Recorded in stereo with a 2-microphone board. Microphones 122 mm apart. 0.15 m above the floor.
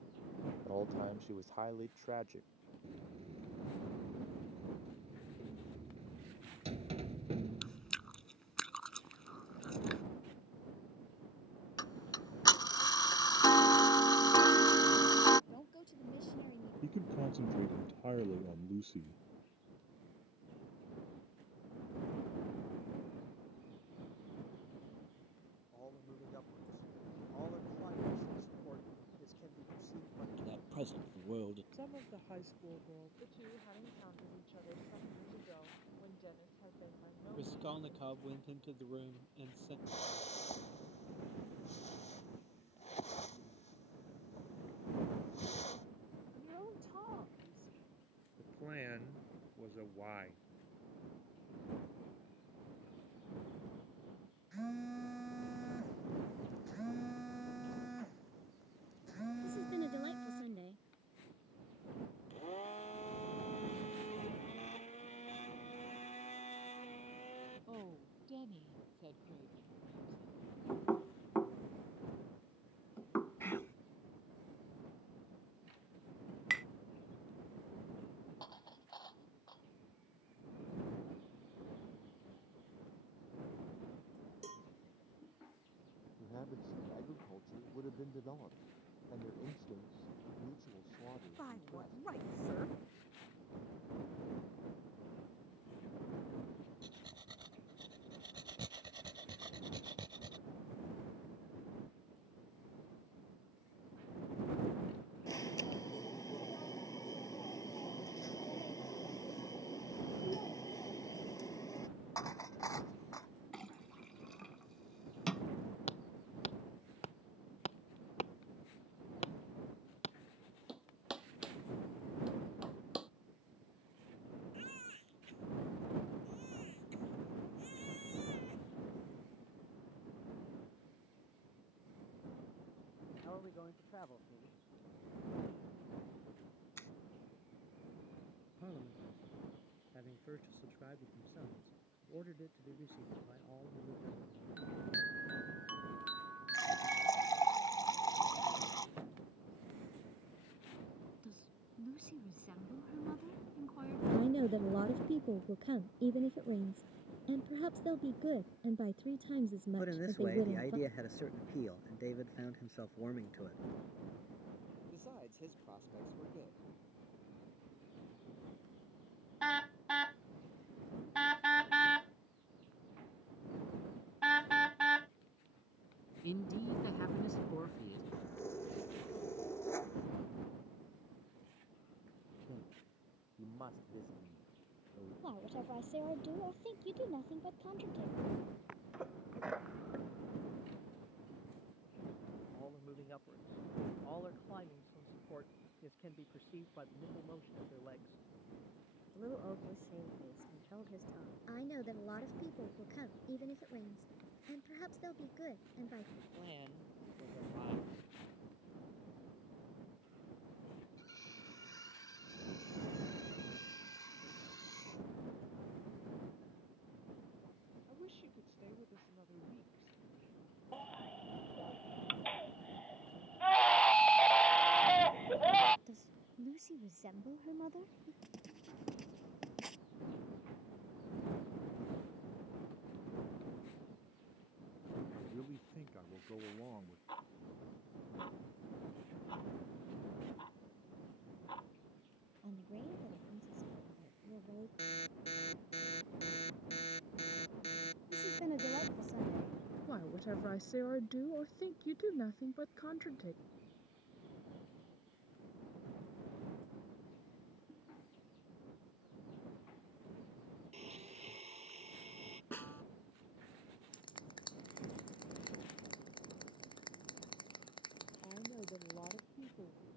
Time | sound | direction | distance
0.7 | a man speaking | 75° right (ahead or behind) | ?
2.8 | a sliding door | 65° right (ahead or behind) | ?
7.6 | chewing | 5° left (ahead or behind) | ?
11.8 | ticking | 35° left (ahead or behind) | ?
15.5 | a woman speaking | 40° left (ahead or behind) | ?
16.8 | a man speaking | 60° right (ahead or behind) | ?
25.7 | a man speaking | 25° left (ahead or behind) | ?
30.4 | a man speaking | 70° right (ahead or behind) | ?
31.7 | a woman speaking | 25° right (ahead or behind) | ?
33.2 | a woman speaking | 45° left (ahead or behind) | ?
37.4 | a man speaking | 60° right (ahead or behind) | ?
39.9 | a whoosh | 70° left (ahead or behind) | ?
46.3 | a woman speaking | 50° right (ahead or behind) | ?
48.4 | a man speaking | 15° right (ahead or behind) | ?
54.5 | a phone buzzing | centre (ahead or behind) | ?
59.4 | a woman speaking | 55° right (ahead or behind) | ?
62.3 | a blender | 80° left | ?
67.7 | a woman speaking | 50° right (ahead or behind) | ?
70.7 | knocking | 15° left (ahead or behind) | ?
73.4 | whispering | 20° left (ahead or behind) | ?
76.5 | tapping | centre (ahead or behind) | ?
78.4 | dishes clattering | 35° left (ahead or behind) | ?
84.4 | a cowbell | 70° right (ahead or behind) | ?
86.2 | a man speaking | 35° left (ahead or behind) | ?
91.4 | a woman speaking | 20° left (ahead or behind) | ?
96.8 | breathing | 40° right (ahead or behind) | ?
105.3 | an alarm | 30° left (ahead or behind) | ?
112.2 | dishes clattering | 30° left (ahead or behind) | ?
113.5 | a clink | 5° left (ahead or behind) | ?
115.9 | hammering | 70° left (ahead or behind) | ?
120.7 | hammering | 5° right (ahead or behind) | ?
124.5 | a baby crying | 65° right (ahead or behind) | ?
133.2 | a man speaking | 40° left (ahead or behind) | ?
136.8 | a finger snap | 20° left (ahead or behind) | ?
138.6 | a man speaking | 20° right (ahead or behind) | ?
144.6 | a chime | 15° right (ahead or behind) | ?
146.5 | a running tap | 30° left (ahead or behind) | ?
149.0 | a thud | 20° right (ahead or behind) | ?
151.2 | a woman speaking | 10° right (ahead or behind) | ?
154.1 | a woman speaking | 50° right (ahead or behind) | ?
159.8 | a man speaking | 25° left (ahead or behind) | ?
164.9 | a man speaking | 20° right (ahead or behind) | ?
169.4 | a car horn | 10° right (ahead or behind) | ?
176.2 | a man speaking | 25° left (ahead or behind) | ?
178.1 | keys jangling | 20° left (ahead or behind) | ?
182.5 | a man speaking | 40° right (ahead or behind) | ?
185.2 | a woman speaking | 55° right (ahead or behind) | ?
188.7 | a sneeze | 5° right (ahead or behind) | ?
192.5 | a man speaking | 20° left (ahead or behind) | ?
199.2 | a woman speaking | 20° right (ahead or behind) | ?
201.5 | a woman speaking | 30° left (ahead or behind) | ?
206.2 | a man speaking | 50° right (ahead or behind) | ?
211.0 | cutlery clinking | 30° left (ahead or behind) | ?
217.9 | a woman speaking | 60° right (ahead or behind) | ?
220.7 | a baby crying | 10° left (ahead or behind) | ?
225.9 | a woman speaking | 85° right | ?
228.2 | writing | 5° right (ahead or behind) | ?
235.2 | a man speaking | 15° right (ahead or behind) | ?
237.1 | ticking | 40° left (ahead or behind) | ?
242.4 | a woman speaking | 70° right (ahead or behind) | ?
244.8 | an alarm | 60° left (ahead or behind) | ?
248.1 | a woman speaking | 75° right (ahead or behind) | ?
249.9 | a woman speaking | 30° left (ahead or behind) | ?
260.7 | a blender | 70° right (ahead or behind) | ?
262.5 | a snare drum | 20° left (ahead or behind) | ?
263.9 | a finger snap | 45° left (ahead or behind) | ?
268.2 | a woman speaking | 30° left (ahead or behind) | ?